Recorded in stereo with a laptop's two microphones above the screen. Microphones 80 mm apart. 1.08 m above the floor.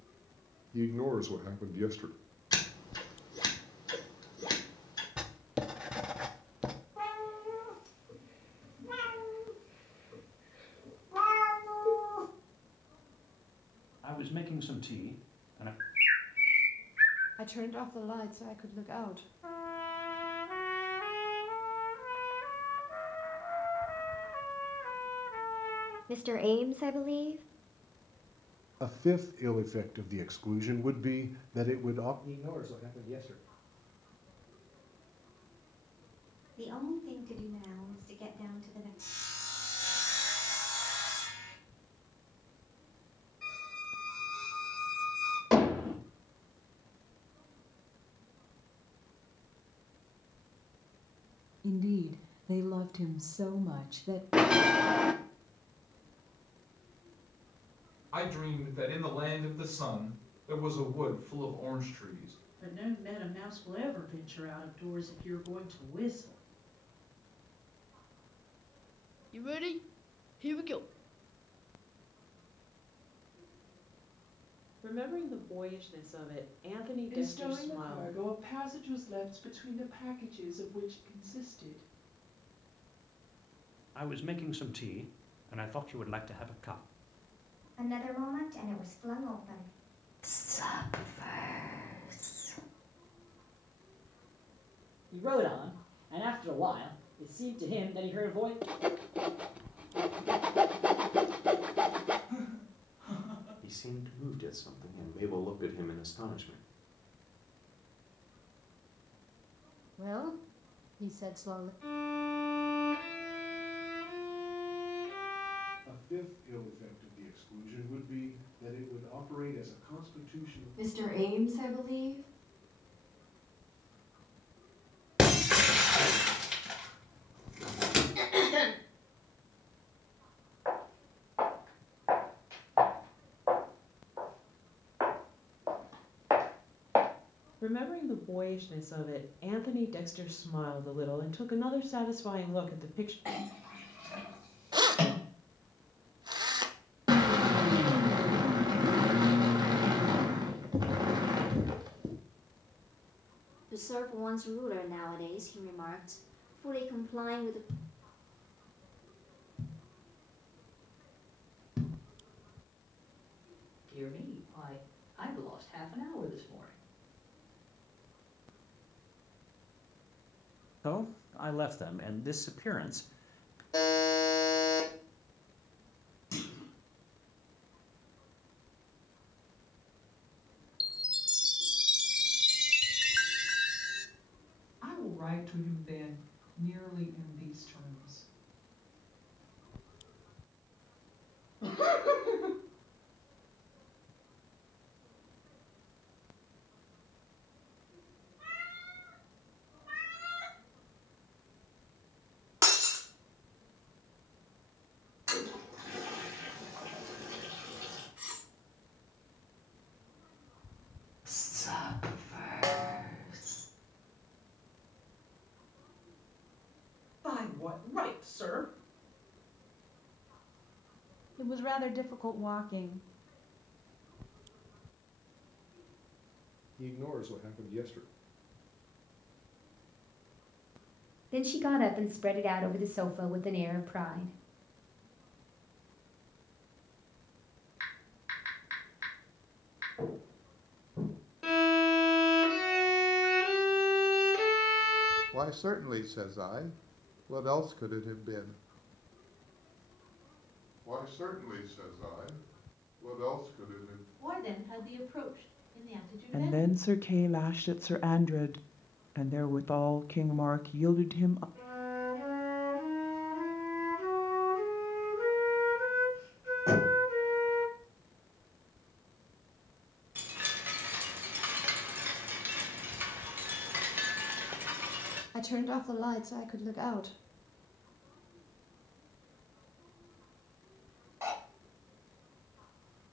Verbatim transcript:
He ignores what happened yesterday. I was making some tea, and I... I turned off the light so I could look out. Mister Ames, I believe? A fifth ill effect of the exclusion would be that it would... He ignores what happened yesterday. The only thing to do now is to get down to the next... Indeed, they loved him so much that... I dreamed that in the land of the sun, there was a wood full of orange trees. But no Madam Mouse will ever venture out of doors if you're going to whistle. You ready? Here we go. Remembering the boyishness of it, Anthony Dexter smiled. In stowing the cargo, a passage was left between the packages of which it consisted. I was making some tea, and I thought you would like to have a cup. Another moment, and it was flung open. Sup first. He rode on, and after a while, it seemed to him that he heard a voice. He seemed moved at something, and Mabel looked at him in astonishment. Well, he said slowly. A fifth ill effect of the exclusion would be that it would operate as a constitutional... Mister Ames, I believe? Remembering the boyishness of it, Anthony Dexter smiled a little and took another satisfying look at the picture. To serve one's ruler nowadays, he remarked, fully complying with the... Dear me, why, I've lost half an hour this morning. So, I left them, and this appearance... I will write to you then, nearly in these terms. What right, sir? It was rather difficult walking. He ignores what happened yesterday. Then she got up and spread it out over the sofa with an air of pride. Why, certainly, says I. What else could it have been? Why, certainly, says I. What else could it have been? Why then had they approached in the attitude then? And then Sir Kay lashed at Sir Andred, and therewithal King Mark yielded him up. I turned off the light so I could look out.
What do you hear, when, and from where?
0.7 s a man speaking: 45° right (ahead or behind), 0.7 m
2.5 s scissors: 55° left (ahead or behind), 1.7 m
5.2 s writing: 10° right (ahead or behind), 0.9 m
7.0 s a cat meowing: 5° left (ahead or behind), 2.5 m
11.8 s a cowbell: 35° right (ahead or behind), 2.5 m
14.0 s a man speaking: 80° left, 1.6 m
15.8 s a bird: 30° right (ahead or behind), 0.7 m
17.4 s a woman speaking: 25° left (ahead or behind), 0.8 m
19.4 s a trumpet: 30° left (ahead or behind), 0.7 m
26.1 s a woman speaking: 20° right (ahead or behind), 0.7 m
28.8 s a man speaking: 45° right (ahead or behind), 0.6 m
32.2 s a man speaking: 35° right (ahead or behind), 1.3 m
36.6 s a woman speaking: 10° left (ahead or behind), 3 m
39.0 s sawing: 35° left (ahead or behind), 1.9 m
43.4 s a squeak: 5° left (ahead or behind), 1.3 m
45.5 s hammering: 5° right (ahead or behind), 3.5 m
51.6 s a woman speaking: 50° right (ahead or behind), 0.9 m
54.3 s a bell: 10° right (ahead or behind), 0.6 m
58.1 s a man speaking: 30° right (ahead or behind), 4 m
62.6 s a woman speaking: 5° right (ahead or behind), 4 m
69.3 s a child speaking: centre (ahead or behind), 0.6 m
74.8 s a woman speaking: 15° right (ahead or behind), 2.0 m
77.1 s a woman speaking: 15° right (ahead or behind), 2.5 m
84.0 s a man speaking: 5° left (ahead or behind), 0.8 m
87.8 s a woman speaking: 5° right (ahead or behind), 4 m
90.2 s whispering: 30° left (ahead or behind), 1.3 m
95.1 s a man speaking: 75° right (ahead or behind), 1.2 m
98.6 s sawing: 20° right (ahead or behind), 0.6 m
102.3 s laughter: centre (ahead or behind), 4 m
103.6 s a man speaking: 60° left (ahead or behind), 1.4 m
110.0 s a woman speaking: 55° right (ahead or behind), 0.9 m
111.8 s a violin: 10° left (ahead or behind), 3 m
115.8 s a man speaking: 5° left (ahead or behind), 2 m
120.8 s a woman speaking: 45° right (ahead or behind), 3 m
125.2 s breaking glass: 10° right (ahead or behind), 2.5 m
128.2 s throat clearing: 15° right (ahead or behind), 2.5 m
130.7 s footsteps: 35° right (ahead or behind), 4.5 m; by 137.1 s 30° right (ahead or behind), 1.3 m
137.6 s a woman speaking: 35° left (ahead or behind), 1.6 m
143.2 s a clink: 20° right (ahead or behind), 3 m
144.7 s keys jangling: 65° right (ahead or behind), 0.6 m
147.1 s a drill: 60° right (ahead or behind), 1.1 m
153.7 s a woman speaking: 30° left (ahead or behind), 2.5 m
157.7 s a thud: 5° right (ahead or behind), 1.0 m
163.9 s a man speaking: centre (ahead or behind), 3 m
170.8 s a man speaking: 40° left (ahead or behind), 0.7 m
173.7 s a buzzer: 50° left (ahead or behind), 1.6 m
176.3 s a clunk: 35° left (ahead or behind), 1.4 m
180.8 s a chime: 10° right (ahead or behind), 0.5 m
184.8 s a woman speaking: 5° right (ahead or behind), 4 m
191.6 s laughter: 70° left (ahead or behind), 1.7 m
198.4 s a cat meowing: 25° right (ahead or behind), 2.5 m
202.6 s breaking glass: 40° right (ahead or behind), 1.1 m
205.3 s a toilet flushing: 35° right (ahead or behind), 2.5 m
208.2 s cutlery clinking: 20° right (ahead or behind), 1.8 m
211.2 s whispering: 5° left (ahead or behind), 3.5 m
212.6 s a snare drum: 45° right (ahead or behind), 0.6 m
217.2 s a woman speaking: 10° left (ahead or behind), 3 m
221.4 s a woman speaking: 55° left (ahead or behind), 0.9 m
226.8 s a man speaking: 5° right (ahead or behind), 1.1 m
231.3 s a woman speaking: 20° right (ahead or behind), 1.0 m
237.8 s typing on a keyboard: 35° right (ahead or behind), 2 m
240.0 s footsteps: 20° right (ahead or behind), 4 m; by 241.1 s 30° right (ahead or behind), 3 m
241.4 s a violin: centre (ahead or behind), 3 m
245.3 s a man speaking: 65° right (ahead or behind), 0.6 m
250.8 s a man speaking: 5° right (ahead or behind), 2.5 m
254.2 s a woman speaking: 35° right (ahead or behind), 3.5 m
256.3 s a woman speaking: 30° left (ahead or behind), 0.5 m
261.6 s a flute: 35° right (ahead or behind), 4 m
266.7 s knocking: 40° right (ahead or behind), 3.5 m
270.1 s a chime: 25° right (ahead or behind), 0.6 m
275.3 s a woman speaking: 50° left (ahead or behind), 1.2 m
281.2 s cutlery clinking: 35° right (ahead or behind), 1.3 m